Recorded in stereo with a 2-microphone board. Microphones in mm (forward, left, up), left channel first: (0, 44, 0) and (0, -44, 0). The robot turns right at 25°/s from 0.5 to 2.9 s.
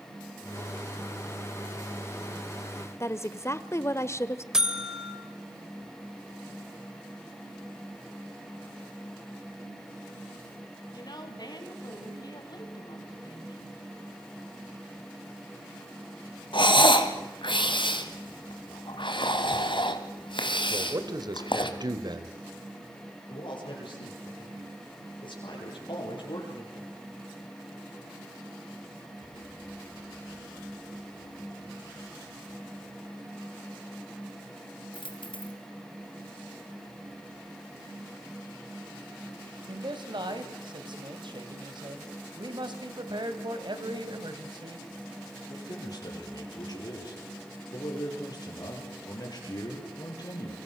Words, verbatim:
That is exactly what I should have... What does this cat do then? The walls never sleep. The spider's always working. In this life, said Smith, shaking his head, we must be prepared for every emergency. What goodness knows what the future is? Whether it comes tonight, or next year, or in ten years.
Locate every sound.
3.0 s a woman speaking: 35° left (ahead or behind), 1.0 m
4.5 s a buzzer: 5° right (ahead or behind), 2 m
10.9 s a woman speaking: 55° left (ahead or behind), 3.5 m
16.5 s breathing: 70° left (ahead or behind), 2 m
20.7 s a man speaking: 50° right (ahead or behind), 2 m
23.3 s a man speaking: 70° left (ahead or behind), 9.5 m
29.2 s an explosion: 25° left (ahead or behind), 9 m
34.9 s a dropped coin: 75° left (ahead or behind), 3 m
39.7 s a man speaking: 60° right (ahead or behind), 3 m
45.5 s a man speaking: 50° left (ahead or behind), 8.5 m